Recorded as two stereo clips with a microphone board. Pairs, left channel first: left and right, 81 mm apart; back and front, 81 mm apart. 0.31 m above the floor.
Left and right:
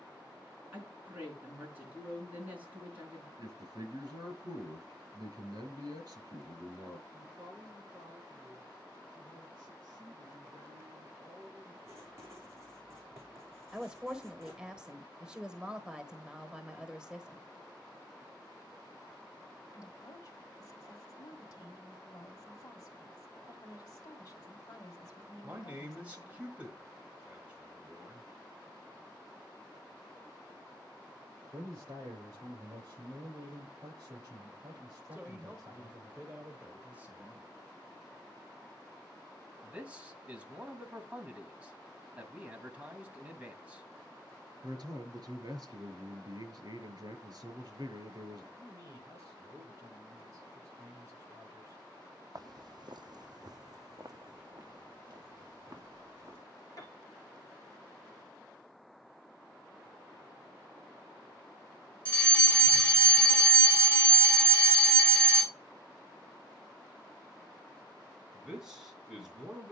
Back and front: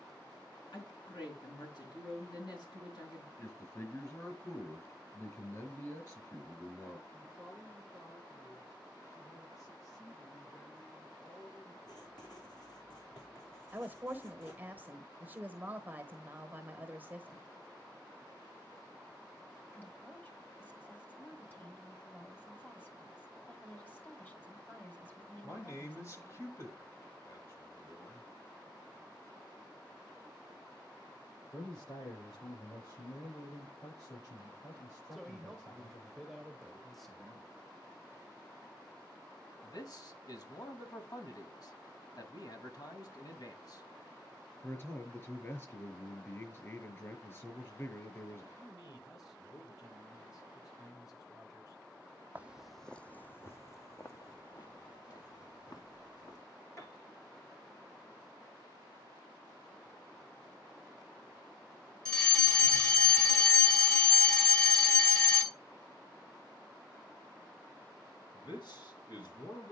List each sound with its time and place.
0.7 s a woman speaking: 155° right, 4 m
3.4 s a man speaking: 125° right, 5 m
7.1 s a woman speaking: 140° right, 4 m
11.9 s writing: 145° right, 3.5 m
13.7 s a woman speaking: 25° right, 1.2 m
19.7 s a woman speaking: 120° left, 1.7 m
25.4 s a man speaking: 150° right, 1.5 m
31.5 s a man speaking: 140° right, 7 m
35.1 s a man speaking: 95° right, 1.4 m
39.6 s a man speaking: 160° right, 1.6 m
44.6 s a man speaking: 120° right, 6 m
48.6 s a man speaking: 140° right, 4 m
52.4 s footsteps: 65° right, 0.5 m; by 56.4 s 145° right, 2.5 m
56.8 s a piano: 135° left, 2 m
62.0 s a fire alarm: 120° left, 2 m
68.3 s a man speaking: 170° right, 2.5 m